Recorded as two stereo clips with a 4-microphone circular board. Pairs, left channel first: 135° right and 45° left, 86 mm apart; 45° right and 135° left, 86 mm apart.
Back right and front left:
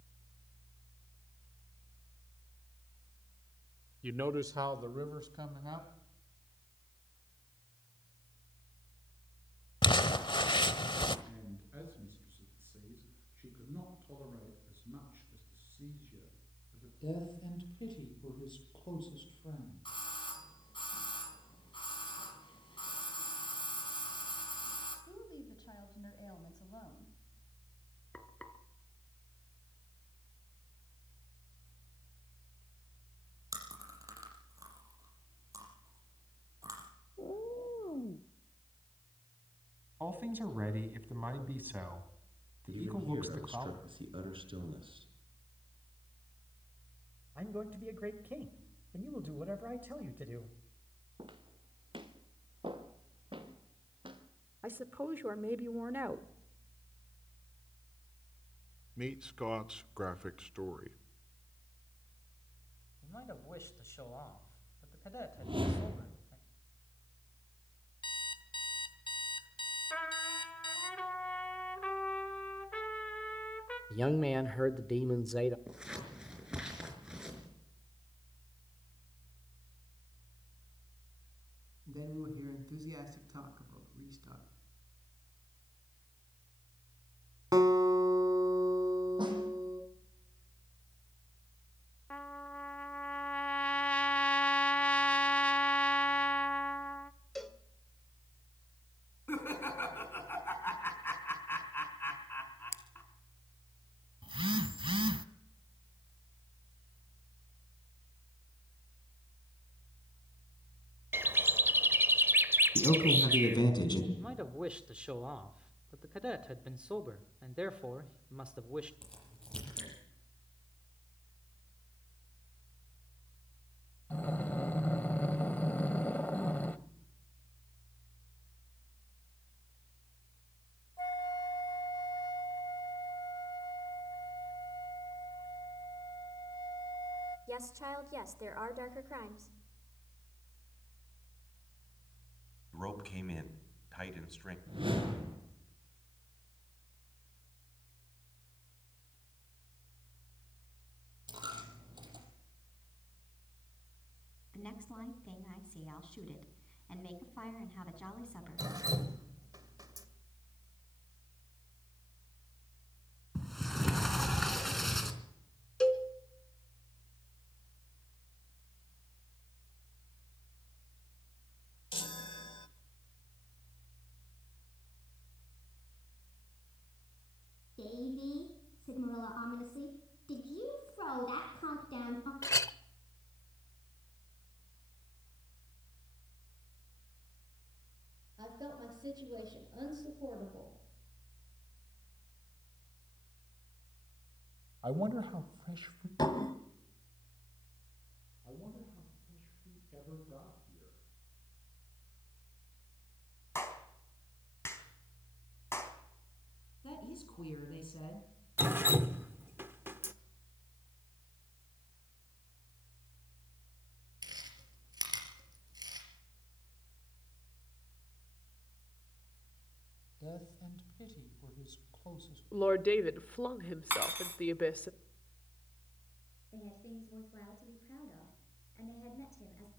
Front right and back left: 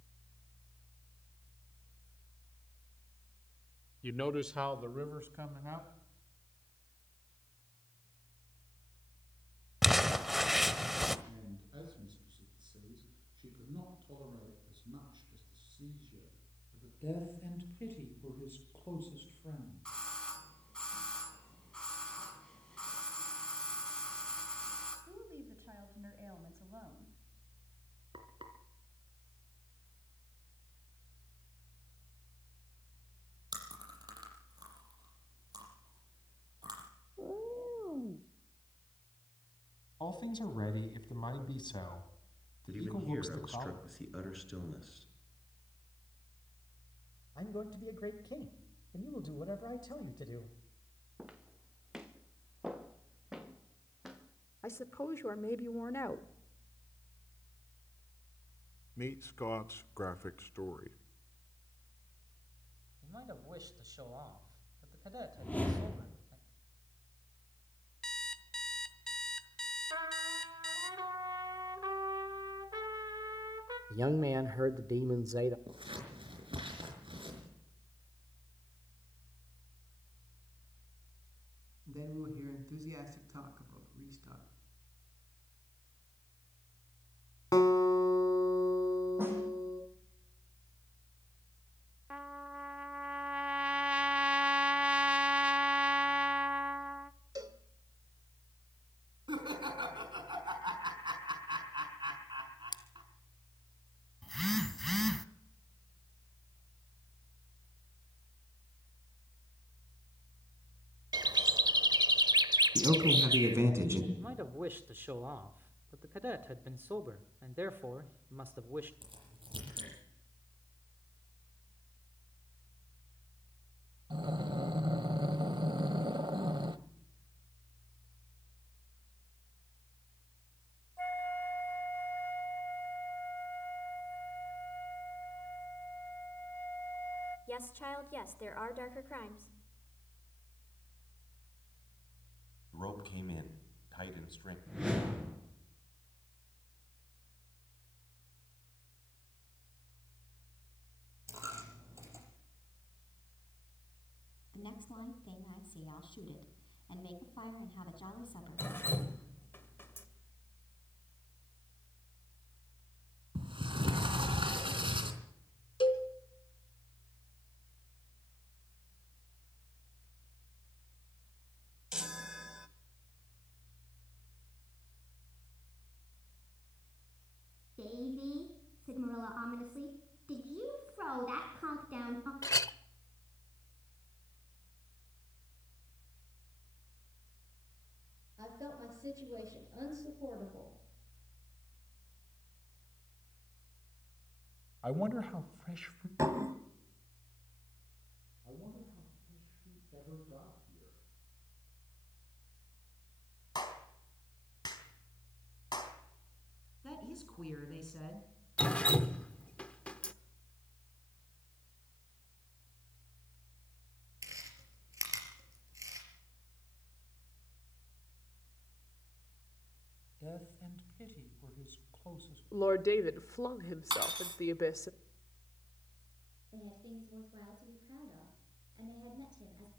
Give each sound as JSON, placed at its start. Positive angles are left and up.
{"t": 4.0, "sound": "a man speaking", "azimuth_deg": -15, "distance_m": 0.8}
{"t": 9.8, "sound": "crumpling", "azimuth_deg": -135, "distance_m": 1.3}
{"t": 11.3, "sound": "a man speaking", "azimuth_deg": 110, "distance_m": 8.0}
{"t": 17.0, "sound": "a woman speaking", "azimuth_deg": -110, "distance_m": 9.0}
{"t": 19.9, "sound": "a doorbell", "azimuth_deg": -125, "distance_m": 5.5}
{"t": 25.1, "sound": "a woman speaking", "azimuth_deg": -165, "distance_m": 3.0}
{"t": 28.1, "sound": "frying", "azimuth_deg": 150, "distance_m": 3.0}
{"t": 33.5, "sound": "chewing", "azimuth_deg": 95, "distance_m": 6.0}
{"t": 37.2, "sound": "a cat meowing", "azimuth_deg": -150, "distance_m": 1.4}
{"t": 40.0, "sound": "a man speaking", "azimuth_deg": -20, "distance_m": 3.0}
{"t": 42.7, "sound": "a man speaking", "azimuth_deg": 45, "distance_m": 5.5}
{"t": 47.4, "sound": "a man speaking", "azimuth_deg": -20, "distance_m": 1.9}
{"t": 51.2, "sound": "footsteps", "azimuth_deg": 55, "distance_m": 2.0}
{"t": 54.6, "sound": "a woman speaking", "azimuth_deg": -5, "distance_m": 1.3}
{"t": 59.0, "sound": "a man speaking", "azimuth_deg": -25, "distance_m": 0.9}
{"t": 63.0, "sound": "a man speaking", "azimuth_deg": 170, "distance_m": 3.0}
{"t": 65.4, "sound": "a whoosh", "azimuth_deg": 30, "distance_m": 5.5}
{"t": 68.0, "sound": "an alarm clock", "azimuth_deg": -125, "distance_m": 2.0}
{"t": 69.9, "sound": "a trumpet", "azimuth_deg": 150, "distance_m": 2.5}
{"t": 73.9, "sound": "a man speaking", "azimuth_deg": 140, "distance_m": 0.9}
{"t": 75.7, "sound": "scissors", "azimuth_deg": 125, "distance_m": 6.0}
{"t": 81.9, "sound": "a man speaking", "azimuth_deg": 85, "distance_m": 5.0}
{"t": 87.5, "sound": "a guitar", "azimuth_deg": 0, "distance_m": 3.0}
{"t": 89.2, "sound": "a snare drum", "azimuth_deg": 70, "distance_m": 8.0}
{"t": 92.1, "sound": "a trumpet", "azimuth_deg": 180, "distance_m": 0.7}
{"t": 97.3, "sound": "a cowbell", "azimuth_deg": 140, "distance_m": 1.8}
{"t": 99.3, "sound": "laughter", "azimuth_deg": 160, "distance_m": 6.0}
{"t": 102.7, "sound": "scissors", "azimuth_deg": -80, "distance_m": 1.4}
{"t": 104.2, "sound": "a phone buzzing", "azimuth_deg": 45, "distance_m": 1.1}
{"t": 111.1, "sound": "a bird", "azimuth_deg": 105, "distance_m": 0.8}
{"t": 112.8, "sound": "a man speaking", "azimuth_deg": -165, "distance_m": 5.0}
{"t": 114.1, "sound": "a man speaking", "azimuth_deg": 105, "distance_m": 1.2}
{"t": 119.0, "sound": "a crack", "azimuth_deg": 145, "distance_m": 9.0}
{"t": 124.1, "sound": "breathing", "azimuth_deg": 155, "distance_m": 1.0}
{"t": 131.0, "sound": "a flute", "azimuth_deg": -110, "distance_m": 0.9}
{"t": 137.5, "sound": "a woman speaking", "azimuth_deg": 10, "distance_m": 1.8}
{"t": 142.7, "sound": "a man speaking", "azimuth_deg": -50, "distance_m": 3.0}
{"t": 144.7, "sound": "a whoosh", "azimuth_deg": 55, "distance_m": 7.5}
{"t": 151.3, "sound": "a dropped coin", "azimuth_deg": 80, "distance_m": 5.0}
{"t": 154.5, "sound": "a woman speaking", "azimuth_deg": -60, "distance_m": 4.5}
{"t": 158.6, "sound": "dripping", "azimuth_deg": 15, "distance_m": 2.5}
{"t": 163.3, "sound": "a sliding door", "azimuth_deg": 135, "distance_m": 3.0}
{"t": 165.8, "sound": "a cowbell", "azimuth_deg": -55, "distance_m": 3.0}
{"t": 171.9, "sound": "a chime", "azimuth_deg": -145, "distance_m": 0.9}
{"t": 177.8, "sound": "a woman speaking", "azimuth_deg": -150, "distance_m": 4.0}
{"t": 182.4, "sound": "a clink", "azimuth_deg": -90, "distance_m": 0.7}
{"t": 188.4, "sound": "a woman speaking", "azimuth_deg": 85, "distance_m": 8.0}
{"t": 194.8, "sound": "a man speaking", "azimuth_deg": 50, "distance_m": 1.9}
{"t": 196.2, "sound": "dishes clattering", "azimuth_deg": -170, "distance_m": 2.0}
{"t": 198.4, "sound": "a man speaking", "azimuth_deg": 130, "distance_m": 8.0}
{"t": 203.6, "sound": "a clap", "azimuth_deg": -75, "distance_m": 3.5}
{"t": 206.8, "sound": "a woman speaking", "azimuth_deg": -130, "distance_m": 6.0}
{"t": 208.6, "sound": "dripping", "azimuth_deg": 15, "distance_m": 1.1}
{"t": 214.2, "sound": "chewing", "azimuth_deg": 85, "distance_m": 4.0}
{"t": 220.2, "sound": "a woman speaking", "azimuth_deg": -110, "distance_m": 2.5}
{"t": 222.5, "sound": "a woman speaking", "azimuth_deg": -70, "distance_m": 0.9}
{"t": 223.9, "sound": "cutlery clinking", "azimuth_deg": 110, "distance_m": 2.0}
{"t": 226.5, "sound": "a woman speaking", "azimuth_deg": 170, "distance_m": 7.5}